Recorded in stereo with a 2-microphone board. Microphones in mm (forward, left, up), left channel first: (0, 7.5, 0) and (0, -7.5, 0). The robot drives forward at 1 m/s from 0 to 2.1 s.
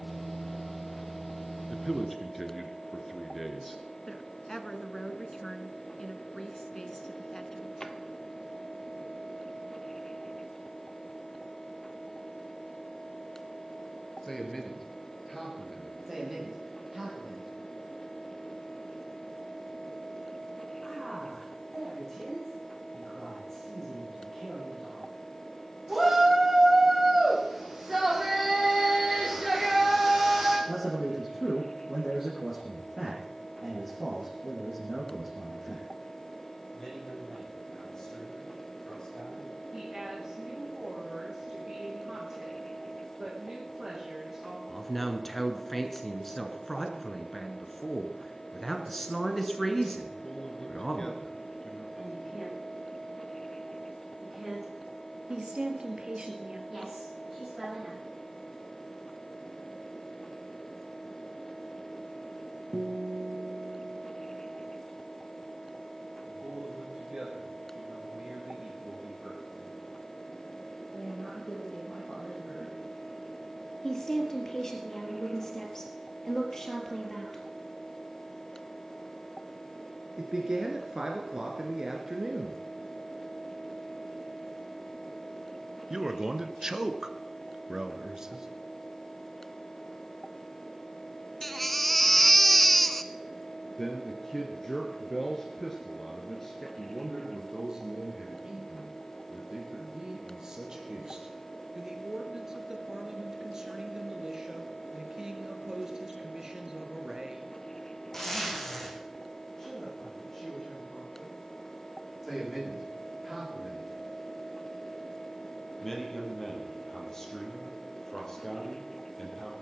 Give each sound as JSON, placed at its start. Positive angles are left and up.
{"t": 1.7, "sound": "a man speaking", "side_deg": 0, "distance_m": 1.3}
{"t": 4.1, "sound": "a woman speaking", "side_deg": 30, "distance_m": 1.1}
{"t": 7.8, "sound": "a drawer", "side_deg": 35, "distance_m": 1.0}
{"t": 14.2, "sound": "a man speaking", "side_deg": 15, "distance_m": 3.0}
{"t": 16.1, "sound": "a man speaking", "side_deg": -10, "distance_m": 5.5}
{"t": 20.8, "sound": "a man speaking", "side_deg": 25, "distance_m": 9.0}
{"t": 25.9, "sound": "a shout", "side_deg": -5, "distance_m": 7.0}
{"t": 30.7, "sound": "a man speaking", "side_deg": -15, "distance_m": 3.0}
{"t": 36.7, "sound": "a man speaking", "side_deg": 40, "distance_m": 8.5}
{"t": 39.7, "sound": "a woman speaking", "side_deg": -25, "distance_m": 6.0}
{"t": 44.7, "sound": "a man speaking", "side_deg": 15, "distance_m": 1.5}
{"t": 50.1, "sound": "a man speaking", "side_deg": 35, "distance_m": 2.0}
{"t": 52.0, "sound": "a woman speaking", "side_deg": -10, "distance_m": 8.0}
{"t": 55.3, "sound": "a woman speaking", "side_deg": -60, "distance_m": 2.5}
{"t": 56.7, "sound": "a woman speaking", "side_deg": -5, "distance_m": 9.5}
{"t": 62.7, "sound": "a guitar", "side_deg": -40, "distance_m": 2.0}
{"t": 66.2, "sound": "a man speaking", "side_deg": -60, "distance_m": 5.0}
{"t": 70.9, "sound": "a woman speaking", "side_deg": 60, "distance_m": 3.5}
{"t": 73.8, "sound": "a woman speaking", "side_deg": 25, "distance_m": 3.5}
{"t": 80.2, "sound": "a man speaking", "side_deg": -40, "distance_m": 1.6}
{"t": 85.9, "sound": "a man speaking", "side_deg": -35, "distance_m": 1.3}
{"t": 91.4, "sound": "a baby crying", "side_deg": 15, "distance_m": 0.9}
{"t": 93.8, "sound": "a man speaking", "side_deg": 20, "distance_m": 1.6}
{"t": 96.8, "sound": "a man speaking", "side_deg": -35, "distance_m": 4.0}
{"t": 101.8, "sound": "a man speaking", "side_deg": -30, "distance_m": 2.5}
{"t": 108.1, "sound": "a zipper", "side_deg": 25, "distance_m": 4.5}
{"t": 109.6, "sound": "a woman speaking", "side_deg": 30, "distance_m": 9.5}
{"t": 112.2, "sound": "a man speaking", "side_deg": -5, "distance_m": 10.0}
{"t": 115.8, "sound": "a man speaking", "side_deg": 30, "distance_m": 4.5}